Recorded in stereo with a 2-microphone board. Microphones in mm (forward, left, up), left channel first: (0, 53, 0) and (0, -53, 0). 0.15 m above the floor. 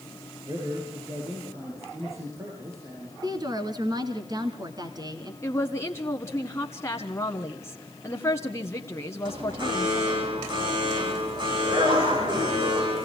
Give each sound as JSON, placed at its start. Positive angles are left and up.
{"t": 0.5, "sound": "a man speaking", "side_deg": -30, "distance_m": 10.0}
{"t": 3.2, "sound": "a woman speaking", "side_deg": -35, "distance_m": 1.6}
{"t": 5.4, "sound": "a woman speaking", "side_deg": 25, "distance_m": 1.2}
{"t": 9.2, "sound": "an alarm", "side_deg": -45, "distance_m": 9.5}